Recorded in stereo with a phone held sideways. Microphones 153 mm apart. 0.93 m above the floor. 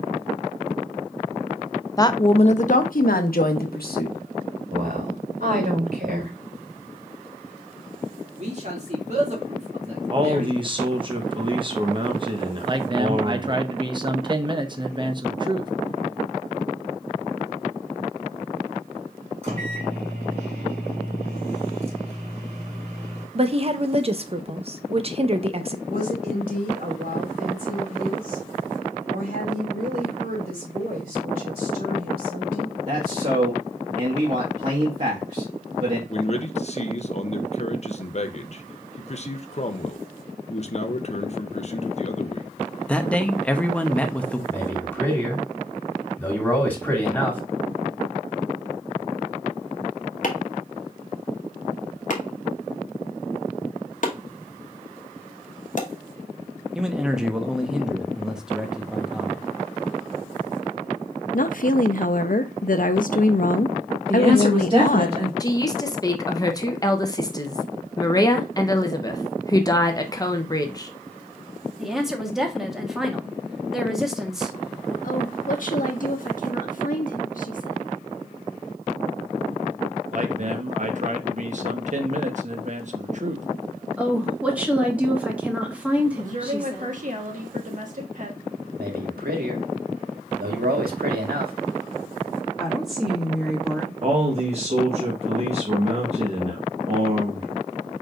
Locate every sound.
2.0 s a woman speaking: 25° left (ahead or behind), 0.6 m; by 4.2 s 80° left, 1.2 m
4.7 s a woman speaking: 80° right, 3.5 m
8.4 s a man speaking: 45° right (ahead or behind), 2 m
10.1 s a man speaking: 35° right (ahead or behind), 1.0 m
12.7 s a man speaking: 30° right (ahead or behind), 0.6 m
19.4 s a microwave: 40° right (ahead or behind), 3 m
23.4 s a woman speaking: 40° right (ahead or behind), 0.6 m
25.9 s a woman speaking: 70° right (ahead or behind), 3 m
32.9 s a man speaking: 50° right (ahead or behind), 1.5 m
36.1 s a man speaking: 45° left (ahead or behind), 0.7 m
42.9 s a man speaking: 10° left (ahead or behind), 0.7 m
44.5 s a man speaking: 10° left (ahead or behind), 2 m
50.2 s chopping: 60° left (ahead or behind), 1.2 m
56.8 s a man speaking: 5° right (ahead or behind), 0.9 m
61.3 s a woman speaking: 60° left (ahead or behind), 0.6 m
64.1 s a woman speaking: 35° right (ahead or behind), 2.5 m
65.4 s a woman speaking: 25° left (ahead or behind), 0.8 m
71.8 s a woman speaking: 5° right (ahead or behind), 1.4 m
75.0 s a woman speaking: 60° left (ahead or behind), 1.3 m
80.1 s a man speaking: 50° right (ahead or behind), 0.9 m
84.0 s a woman speaking: 10° right (ahead or behind), 1.7 m
86.2 s a woman speaking: 55° right (ahead or behind), 1.1 m
88.8 s a man speaking: 80° right, 1.5 m
92.6 s a woman speaking: centre (ahead or behind), 1.7 m
94.0 s a man speaking: 45° right (ahead or behind), 1.1 m